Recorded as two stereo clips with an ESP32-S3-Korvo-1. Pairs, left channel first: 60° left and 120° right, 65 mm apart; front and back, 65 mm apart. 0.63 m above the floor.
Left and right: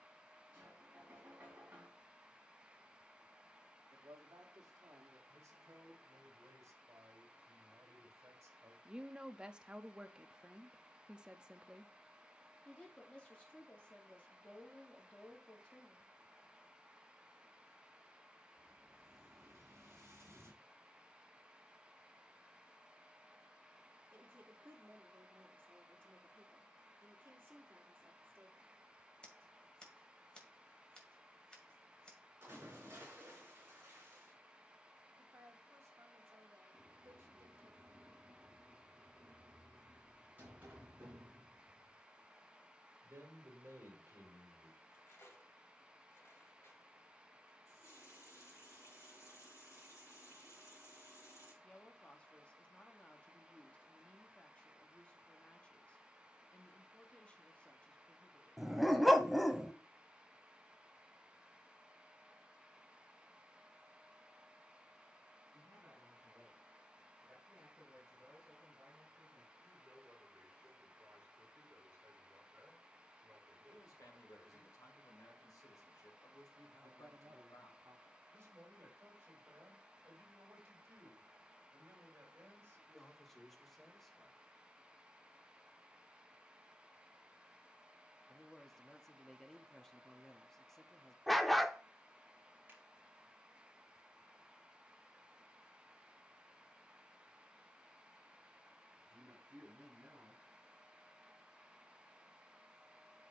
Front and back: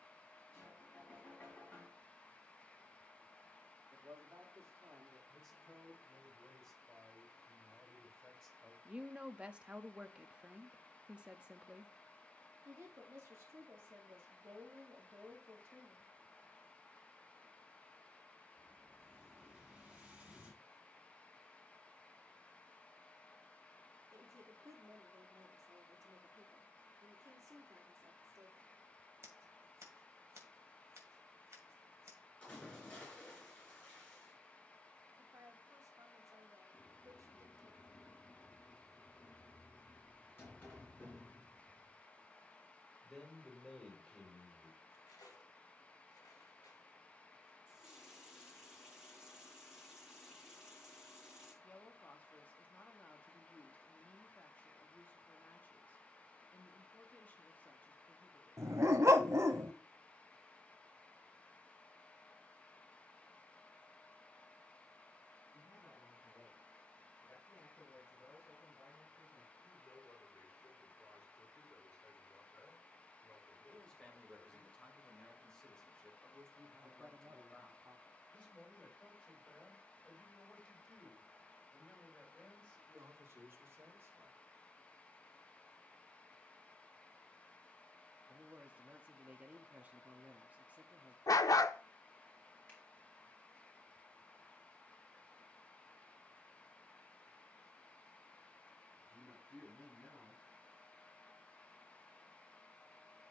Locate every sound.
0.5 s knocking: 55° right, 4 m
3.9 s a man speaking: 135° right, 1.3 m
5.3 s a man speaking: 80° right, 3 m
8.8 s a woman speaking: 165° right, 0.5 m
12.7 s a woman speaking: 130° left, 3 m
18.6 s an explosion: 115° right, 1.6 m
24.1 s a woman speaking: straight behind, 1.5 m
29.2 s scissors: 135° left, 2 m
32.4 s a splash: 65° right, 4.5 m
35.2 s a woman speaking: 160° right, 1.1 m
36.7 s a sliding door: 55° right, 3.5 m
43.0 s a man speaking: 70° right, 3 m
44.9 s cutlery clinking: 10° left, 1.8 m
47.7 s a running tap: 105° left, 4 m
51.6 s a woman speaking: 15° left, 1.0 m
58.6 s a dog barking: 150° left, 0.8 m
65.5 s a man speaking: 45° right, 3.5 m
69.6 s a man speaking: 55° right, 5.5 m
73.7 s a man speaking: 75° left, 2.5 m
76.8 s a man speaking: 135° right, 0.9 m
78.3 s a man speaking: 70° right, 3.5 m
82.9 s a man speaking: 145° left, 1.8 m
88.3 s a man speaking: 140° left, 0.7 m
91.3 s a dog barking: 30° right, 0.5 m
92.7 s a finger snap: 60° right, 3 m
98.9 s a man speaking: 65° right, 5 m